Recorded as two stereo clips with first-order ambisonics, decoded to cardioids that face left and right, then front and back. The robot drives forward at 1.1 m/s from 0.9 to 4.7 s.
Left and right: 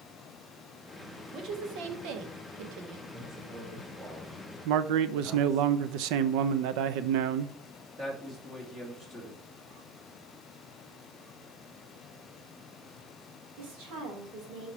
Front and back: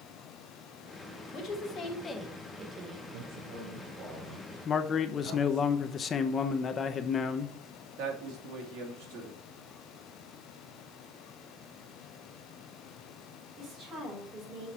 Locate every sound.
1.3 s a woman speaking: 40° right, 1.5 m; by 3.0 s 125° right, 1.3 m
3.1 s a man speaking: 170° right, 1.2 m; by 5.7 s 175° right, 3 m
4.7 s a man speaking: 60° right, 0.5 m; by 7.6 s 65° right, 0.5 m
8.0 s a man speaking: 160° right, 2 m
13.6 s a woman speaking: 120° right, 3.5 m